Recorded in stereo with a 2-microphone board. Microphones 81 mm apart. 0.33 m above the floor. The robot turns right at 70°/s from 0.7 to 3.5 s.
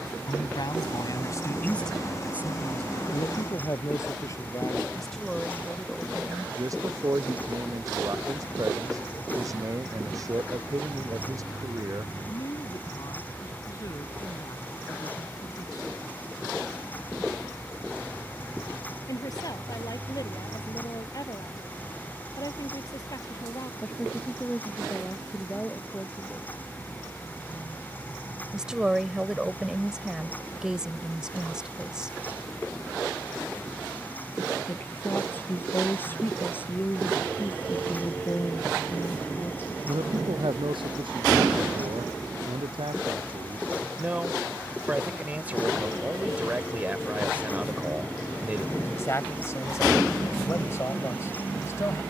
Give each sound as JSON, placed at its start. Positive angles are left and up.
{"t": 0.3, "sound": "a man speaking", "azimuth_deg": 85}
{"t": 3.1, "sound": "a man speaking", "side_deg": 65}
{"t": 5.0, "sound": "a woman speaking", "side_deg": 5}
{"t": 6.6, "sound": "a man speaking", "side_deg": -45}
{"t": 12.3, "sound": "a woman speaking", "side_deg": 45}
{"t": 19.1, "sound": "a woman speaking", "side_deg": 45}
{"t": 23.8, "sound": "a woman speaking", "side_deg": 15}
{"t": 28.5, "sound": "a woman speaking", "side_deg": -10}
{"t": 34.7, "sound": "a woman speaking", "side_deg": 25}
{"t": 39.9, "sound": "a man speaking", "side_deg": -85}
{"t": 44.0, "sound": "a man speaking", "side_deg": -20}
{"t": 48.8, "sound": "a man speaking", "side_deg": 35}